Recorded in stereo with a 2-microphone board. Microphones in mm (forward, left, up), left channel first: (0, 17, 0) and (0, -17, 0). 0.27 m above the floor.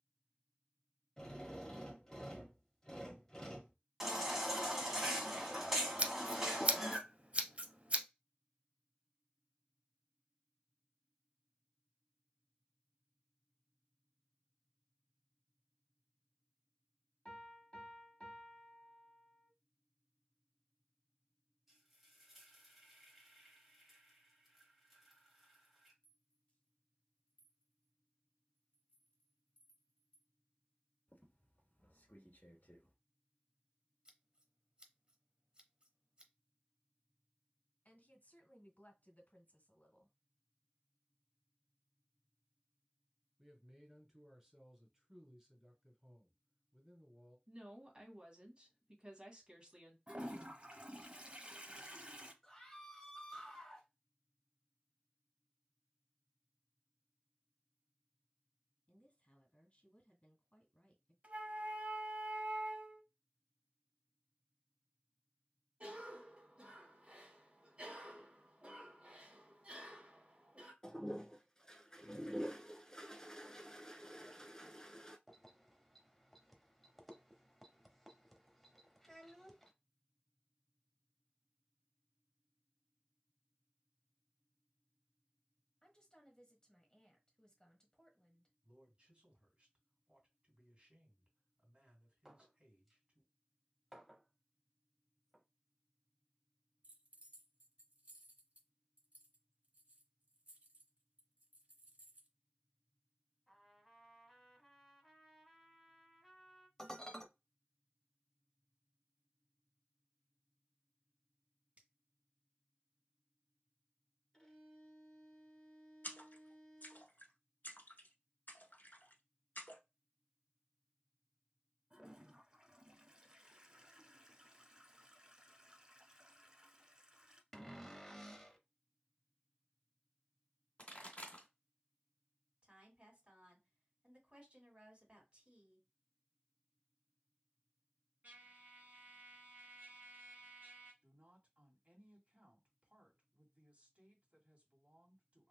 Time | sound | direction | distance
1.2 | a drill | 20° left (ahead or behind) | 1.3 m
4.0 | a baby crying | 10° right (ahead or behind) | 1.4 m
6.0 | scissors | 45° right (ahead or behind) | 0.9 m
17.2 | a piano | 30° left (ahead or behind) | 1.8 m
21.7 | frying | 5° right (ahead or behind) | 1.7 m
26.0 | a rattle | 40° left (ahead or behind) | 2 m
31.1 | a squeak | 65° left (ahead or behind) | 1.4 m
34.0 | scissors | 25° right (ahead or behind) | 0.7 m
37.9 | a woman speaking | 50° left (ahead or behind) | 1.7 m
43.4 | a man speaking | 15° right (ahead or behind) | 1.6 m
47.5 | a woman speaking | 25° right (ahead or behind) | 1.8 m
50.1 | a toilet flushing | 30° right (ahead or behind) | 0.8 m
52.4 | a scream | 15° left (ahead or behind) | 1.7 m
58.9 | a woman speaking | 40° left (ahead or behind) | 2 m
61.2 | a flute | 40° right (ahead or behind) | 0.8 m
65.8 | a cough | 35° right (ahead or behind) | 2 m
70.8 | a toilet flushing | 20° left (ahead or behind) | 0.7 m
75.3 | keys jangling | 5° left (ahead or behind) | 0.8 m
79.0 | a child speaking | 10° left (ahead or behind) | 1.1 m
85.8 | a woman speaking | 25° left (ahead or behind) | 1.1 m
88.6 | a man speaking | 30° right (ahead or behind) | 2.5 m
92.2 | a clink | 5° right (ahead or behind) | 0.9 m
96.8 | keys jangling | 50° right (ahead or behind) | 1.1 m
103.5 | a trumpet | 5° left (ahead or behind) | 1.0 m
106.8 | dishes clattering | 15° left (ahead or behind) | 0.8 m
111.8 | a finger snap | 40° right (ahead or behind) | 2.5 m
114.3 | a violin | 15° left (ahead or behind) | 1.3 m
116.0 | a splash | 65° left (ahead or behind) | 0.9 m
121.9 | a toilet flushing | 30° right (ahead or behind) | 0.7 m
127.5 | a cupboard door | 15° left (ahead or behind) | 0.7 m
130.8 | a pop | 45° left (ahead or behind) | 1.7 m
132.6 | a woman speaking | 30° right (ahead or behind) | 2.5 m
138.2 | a trumpet | 55° right (ahead or behind) | 1.4 m
141.0 | a woman speaking | 40° right (ahead or behind) | 1.8 m